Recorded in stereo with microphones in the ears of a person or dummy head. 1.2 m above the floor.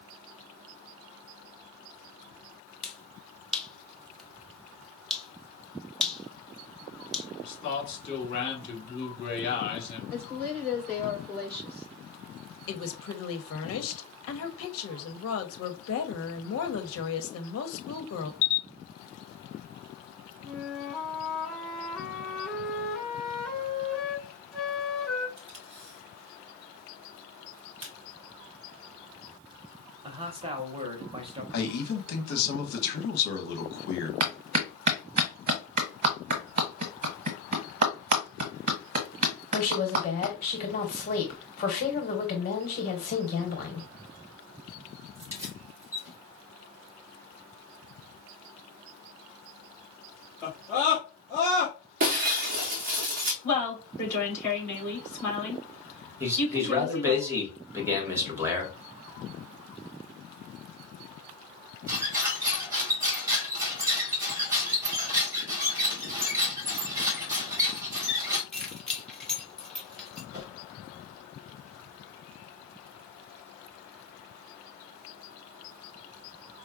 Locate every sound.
2.8 s a finger snap: centre (ahead or behind), 0.6 m
7.4 s a man speaking: 30° left (ahead or behind), 2 m
10.1 s a woman speaking: 5° left (ahead or behind), 2.5 m
12.7 s a woman speaking: 75° left (ahead or behind), 0.9 m
18.4 s a camera shutter: 40° left (ahead or behind), 0.5 m
20.4 s a flute: 5° left (ahead or behind), 0.9 m
25.4 s tape being pulled: 30° right (ahead or behind), 0.5 m
30.0 s a man speaking: 30° right (ahead or behind), 0.7 m
31.5 s a man speaking: 55° left (ahead or behind), 1.2 m
34.2 s a clap: 45° right (ahead or behind), 1.0 m
39.5 s a woman speaking: 45° left (ahead or behind), 1.1 m
45.1 s keys jangling: 10° right (ahead or behind), 2.5 m
50.4 s a scream: 10° left (ahead or behind), 1.4 m
52.0 s breaking glass: 45° right (ahead or behind), 0.6 m
53.4 s a woman speaking: 15° left (ahead or behind), 2.5 m
56.2 s a man speaking: 15° right (ahead or behind), 1.5 m
61.9 s a squeak: 15° right (ahead or behind), 1.4 m
68.5 s keys jangling: 5° left (ahead or behind), 1.4 m
70.3 s a whoosh: 15° right (ahead or behind), 2 m